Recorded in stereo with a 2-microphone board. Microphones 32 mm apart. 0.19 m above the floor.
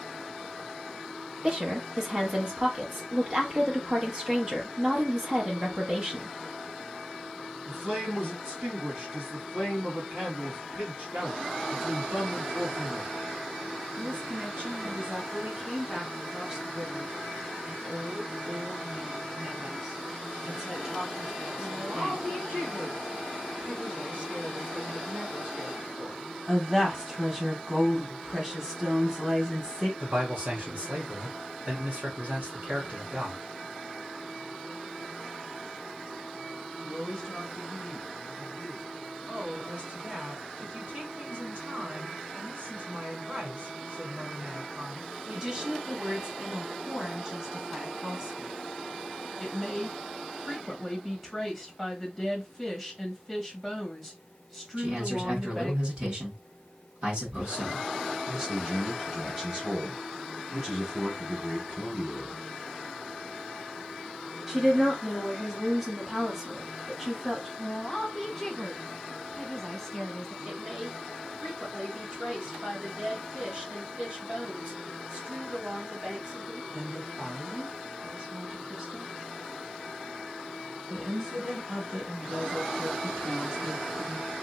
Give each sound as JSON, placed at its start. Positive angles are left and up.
{"t": 1.4, "sound": "a woman speaking", "side_deg": -25, "distance_m": 1.2}
{"t": 7.7, "sound": "a man speaking", "side_deg": -40, "distance_m": 2.0}
{"t": 14.0, "sound": "a woman speaking", "side_deg": -50, "distance_m": 1.9}
{"t": 15.3, "sound": "a woman speaking", "side_deg": -15, "distance_m": 1.8}
{"t": 21.6, "sound": "a woman speaking", "side_deg": -50, "distance_m": 2.5}
{"t": 26.5, "sound": "a woman speaking", "side_deg": -15, "distance_m": 1.2}
{"t": 30.0, "sound": "a man speaking", "side_deg": -50, "distance_m": 2.0}
{"t": 36.8, "sound": "a woman speaking", "side_deg": 10, "distance_m": 1.7}
{"t": 39.3, "sound": "a woman speaking", "side_deg": -45, "distance_m": 1.7}
{"t": 45.3, "sound": "a woman speaking", "side_deg": -20, "distance_m": 1.2}
{"t": 49.4, "sound": "a woman speaking", "side_deg": 5, "distance_m": 1.3}
{"t": 54.8, "sound": "a man speaking", "side_deg": -35, "distance_m": 2.0}
{"t": 58.3, "sound": "a man speaking", "side_deg": -20, "distance_m": 1.1}
{"t": 64.5, "sound": "a woman speaking", "side_deg": -5, "distance_m": 1.2}
{"t": 67.6, "sound": "a woman speaking", "side_deg": 10, "distance_m": 1.2}
{"t": 70.4, "sound": "a woman speaking", "side_deg": -35, "distance_m": 2.0}
{"t": 76.7, "sound": "a woman speaking", "side_deg": -25, "distance_m": 1.8}
{"t": 80.9, "sound": "a woman speaking", "side_deg": -25, "distance_m": 1.4}